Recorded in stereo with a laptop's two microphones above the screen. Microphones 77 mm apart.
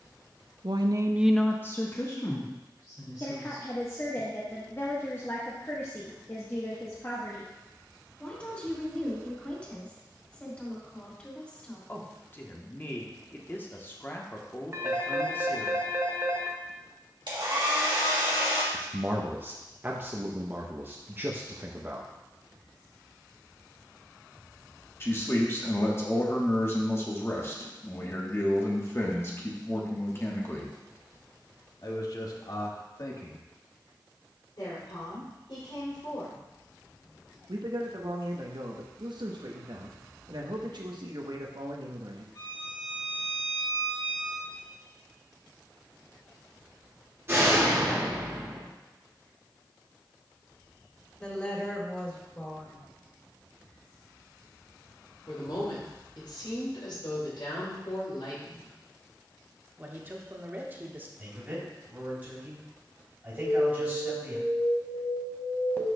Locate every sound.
0.6 s a woman speaking: 70° right (ahead or behind), 0.8 m; by 4.2 s 60° left (ahead or behind), 3.5 m
3.2 s a woman speaking: 35° left (ahead or behind), 1.1 m
8.2 s a woman speaking: 15° left (ahead or behind), 2.5 m
11.9 s a man speaking: 30° left (ahead or behind), 0.9 m
14.7 s a phone ringing: 40° right (ahead or behind), 0.6 m
17.3 s a hair dryer: 70° right (ahead or behind), 1.5 m
18.7 s a man speaking: 25° right (ahead or behind), 0.7 m
25.0 s a man speaking: 35° left (ahead or behind), 1.0 m
31.8 s a man speaking: 50° left (ahead or behind), 1.3 m
34.6 s a woman speaking: 80° left, 3 m
37.5 s a man speaking: 70° right (ahead or behind), 0.9 m
42.4 s a violin: 55° left (ahead or behind), 3.5 m
47.3 s a door slam: 35° right (ahead or behind), 2.0 m
51.2 s a woman speaking: 20° left (ahead or behind), 2.5 m
55.3 s a woman speaking: 80° left, 3 m
59.8 s a man speaking: 25° right (ahead or behind), 1.1 m
61.2 s a man speaking: 25° right (ahead or behind), 3 m
63.4 s an alarm: 30° left (ahead or behind), 1.3 m